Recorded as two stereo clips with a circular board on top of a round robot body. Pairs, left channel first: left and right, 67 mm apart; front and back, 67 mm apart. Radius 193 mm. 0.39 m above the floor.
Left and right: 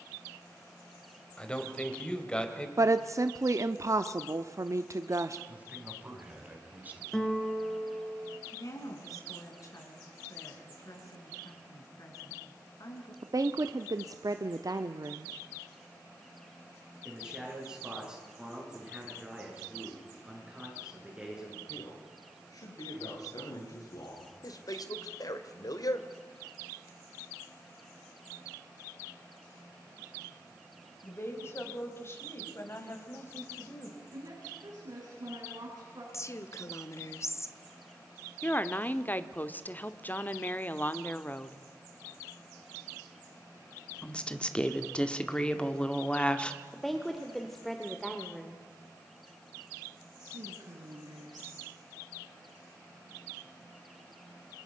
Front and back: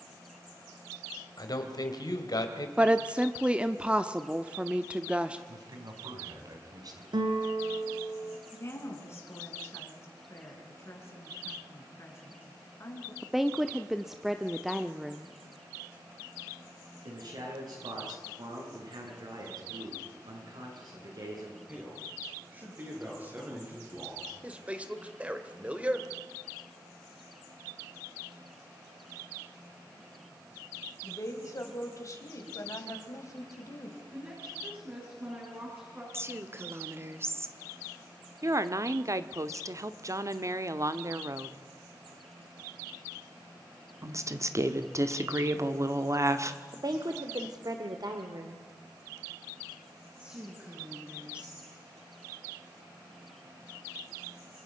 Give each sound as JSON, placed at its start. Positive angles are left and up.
{"t": 1.4, "sound": "a man speaking", "azimuth_deg": 15, "distance_m": 3.0}
{"t": 2.8, "sound": "a woman speaking", "azimuth_deg": -110, "distance_m": 1.1}
{"t": 5.5, "sound": "a man speaking", "azimuth_deg": -155, "distance_m": 4.0}
{"t": 7.1, "sound": "a guitar", "azimuth_deg": 170, "distance_m": 2.5}
{"t": 8.5, "sound": "a woman speaking", "azimuth_deg": 50, "distance_m": 5.0}
{"t": 13.2, "sound": "a woman speaking", "azimuth_deg": -95, "distance_m": 1.1}
{"t": 17.1, "sound": "a man speaking", "azimuth_deg": -170, "distance_m": 10.0}
{"t": 21.7, "sound": "a man speaking", "azimuth_deg": 115, "distance_m": 9.5}
{"t": 24.4, "sound": "a man speaking", "azimuth_deg": 110, "distance_m": 2.5}
{"t": 31.0, "sound": "a woman speaking", "azimuth_deg": 40, "distance_m": 4.0}
{"t": 34.1, "sound": "a woman speaking", "azimuth_deg": -120, "distance_m": 7.0}
{"t": 36.1, "sound": "a woman speaking", "azimuth_deg": 130, "distance_m": 1.8}
{"t": 38.4, "sound": "a woman speaking", "azimuth_deg": 150, "distance_m": 1.4}
{"t": 44.0, "sound": "a woman speaking", "azimuth_deg": 160, "distance_m": 1.8}
{"t": 46.7, "sound": "a woman speaking", "azimuth_deg": 175, "distance_m": 2.0}
{"t": 50.2, "sound": "a woman speaking", "azimuth_deg": -115, "distance_m": 8.5}